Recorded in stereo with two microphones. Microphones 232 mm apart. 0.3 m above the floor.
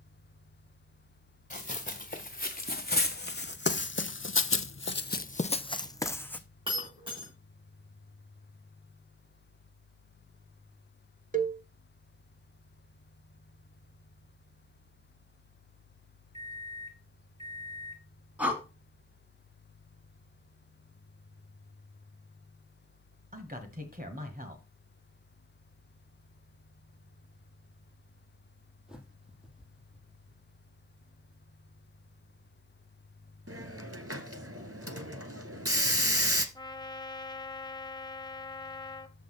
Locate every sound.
1.5 s running footsteps: 35° left (ahead or behind), 1.8 m; by 6.5 s 5° left (ahead or behind), 1.0 m
6.7 s breaking glass: 20° right (ahead or behind), 5 m
11.3 s a cowbell: 35° right (ahead or behind), 0.8 m
16.3 s a microwave: 15° left (ahead or behind), 4.5 m
18.4 s breathing: 5° right (ahead or behind), 3 m
23.3 s a man speaking: 40° right (ahead or behind), 1.5 m
28.9 s a bird: 5° right (ahead or behind), 2.5 m
33.5 s a hiss: 85° right, 1.2 m
36.5 s a trumpet: 20° left (ahead or behind), 0.6 m